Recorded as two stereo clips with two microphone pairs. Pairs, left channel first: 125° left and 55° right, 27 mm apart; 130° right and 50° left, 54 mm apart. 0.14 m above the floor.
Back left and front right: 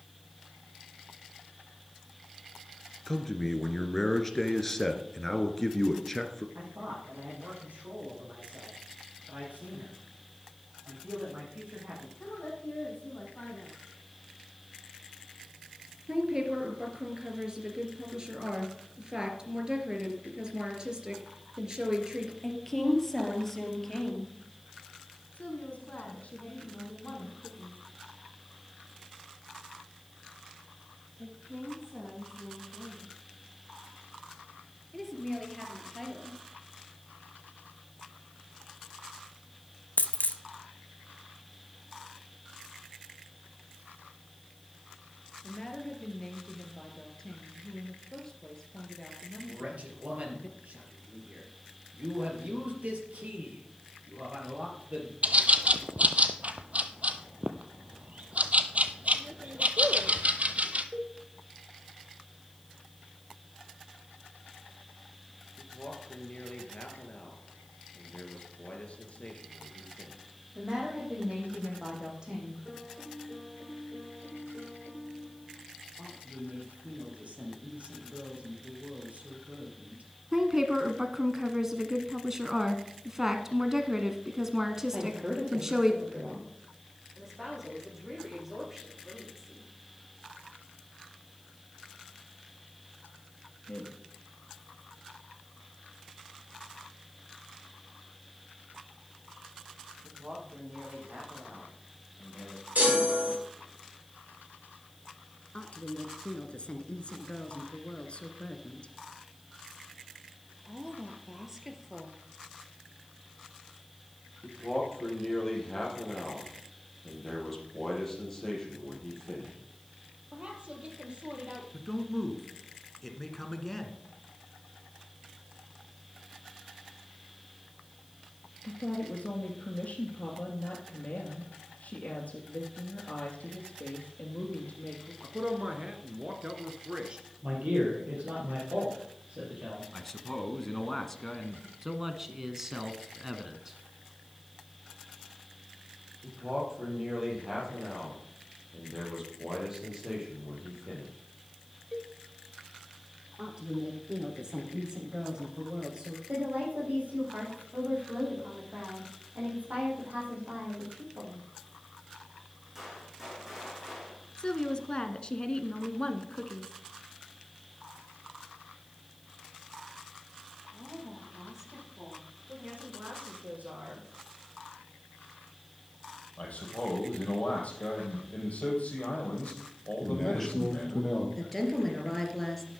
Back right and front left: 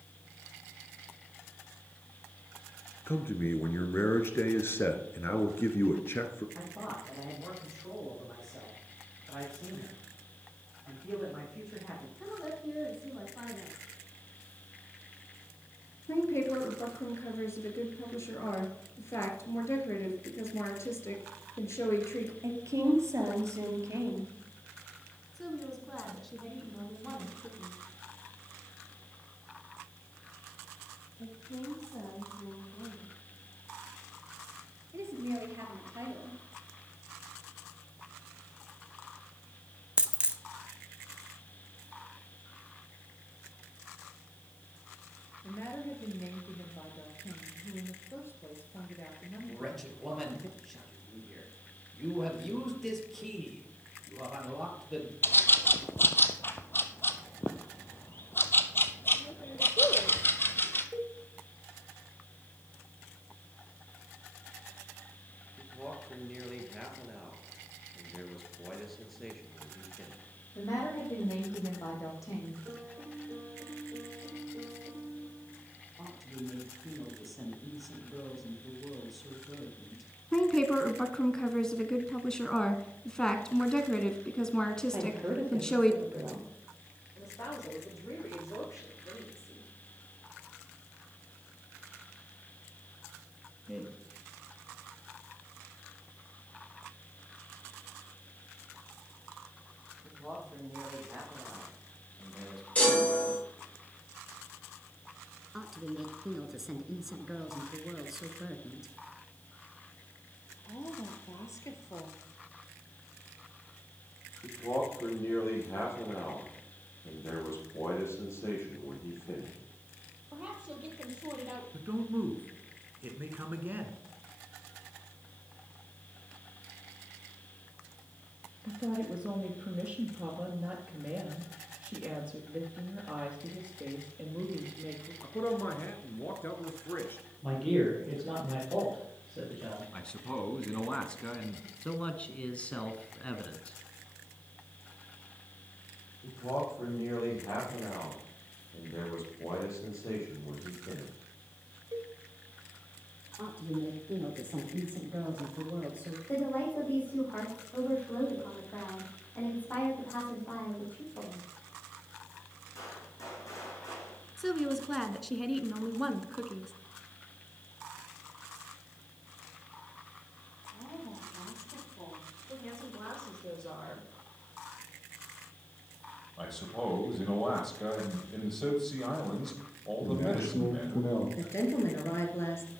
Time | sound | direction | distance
3.1 | a man speaking | 155° right | 1.8 m
6.5 | a man speaking | 55° right | 7.5 m
12.2 | a woman speaking | 140° left | 4.5 m
16.1 | a woman speaking | 110° right | 3 m
22.4 | a woman speaking | 45° left | 3 m
25.3 | a woman speaking | 150° left | 5 m
31.2 | a woman speaking | 125° right | 9 m
34.9 | a woman speaking | 35° left | 3.5 m
40.0 | a dropped coin | 125° left | 0.7 m
45.4 | a woman speaking | 165° right | 3 m
49.5 | a man speaking | 40° right | 4 m
55.2 | a bird | 80° right | 1.0 m
60.9 | a cowbell | 15° right | 3.5 m
65.6 | a man speaking | 145° left | 3 m
70.5 | a woman speaking | 115° right | 6.5 m
72.7 | a piano | 25° left | 3 m
76.0 | a woman speaking | 35° right | 4 m
80.3 | a woman speaking | 75° right | 1.1 m
84.9 | a woman speaking | straight ahead | 3.5 m
87.2 | a woman speaking | 140° right | 7 m
93.7 | a man speaking | 140° left | 3 m
100.0 | a man speaking | 30° right | 6 m
102.8 | a chime | 60° right | 9 m
105.5 | a woman speaking | 135° left | 1.4 m
110.7 | a woman speaking | 130° right | 2.5 m
114.4 | a man speaking | 155° right | 5.5 m
120.3 | a woman speaking | 15° right | 3.5 m
121.7 | a man speaking | 45° left | 1.8 m
128.6 | a woman speaking | 125° left | 2.5 m
135.2 | a man speaking | 95° right | 1.7 m
137.4 | a man speaking | 45° right | 4.5 m
139.9 | a man speaking | 165° right | 1.3 m
141.8 | a man speaking | 105° right | 1.1 m
146.2 | a man speaking | 125° right | 5.5 m
151.9 | a cowbell | 30° left | 4 m
153.4 | a woman speaking | 5° right | 5 m
156.3 | a woman speaking | 70° right | 6.5 m
162.8 | a gunshot | 135° right | 6 m
164.4 | a woman speaking | 145° left | 1.3 m
170.7 | a woman speaking | 130° right | 7.5 m
172.5 | a woman speaking | 55° right | 8 m
176.4 | a man speaking | 150° left | 5 m
180.0 | a man speaking | 150° right | 3 m
181.4 | a woman speaking | 150° right | 3.5 m